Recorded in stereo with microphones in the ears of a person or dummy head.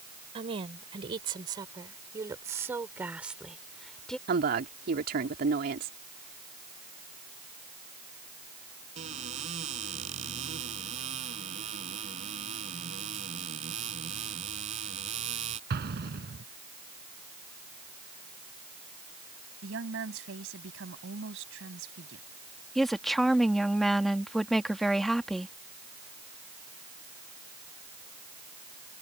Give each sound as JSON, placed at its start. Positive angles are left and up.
{"t": 0.3, "sound": "a woman speaking", "side_deg": -40}
{"t": 4.3, "sound": "a woman speaking", "side_deg": -55}
{"t": 9.0, "sound": "a cupboard door", "side_deg": -45}
{"t": 15.7, "sound": "an explosion", "side_deg": -65}
{"t": 19.6, "sound": "a woman speaking", "side_deg": -85}
{"t": 22.8, "sound": "a woman speaking", "side_deg": -5}